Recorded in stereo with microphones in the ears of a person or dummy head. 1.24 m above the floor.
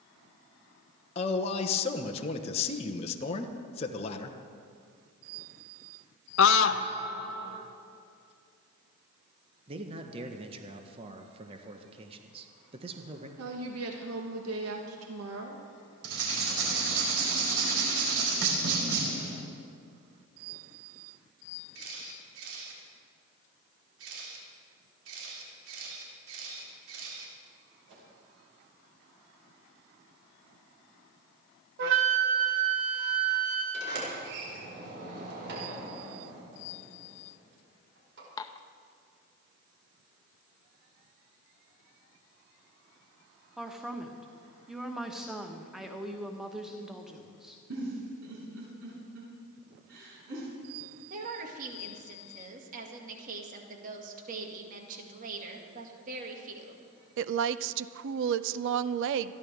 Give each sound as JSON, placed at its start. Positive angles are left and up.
{"t": 1.1, "sound": "a man speaking", "side_deg": 25, "distance_m": 1.1}
{"t": 6.4, "sound": "a scream", "side_deg": 65, "distance_m": 1.0}
{"t": 9.7, "sound": "a man speaking", "side_deg": -40, "distance_m": 1.1}
{"t": 13.4, "sound": "a woman speaking", "side_deg": -80, "distance_m": 1.4}
{"t": 16.0, "sound": "writing", "side_deg": -80, "distance_m": 4.5}
{"t": 21.8, "sound": "a camera shutter", "side_deg": -85, "distance_m": 3.5}
{"t": 27.9, "sound": "a whoosh", "side_deg": -60, "distance_m": 4.5}
{"t": 31.8, "sound": "a flute", "side_deg": -50, "distance_m": 1.3}
{"t": 33.7, "sound": "a sliding door", "side_deg": -75, "distance_m": 5.0}
{"t": 38.4, "sound": "dishes clattering", "side_deg": 10, "distance_m": 0.6}
{"t": 43.6, "sound": "a woman speaking", "side_deg": 5, "distance_m": 1.2}
{"t": 47.7, "sound": "a giggle", "side_deg": -85, "distance_m": 6.5}
{"t": 51.1, "sound": "a woman speaking", "side_deg": -55, "distance_m": 2.0}
{"t": 57.2, "sound": "a woman speaking", "side_deg": -80, "distance_m": 0.5}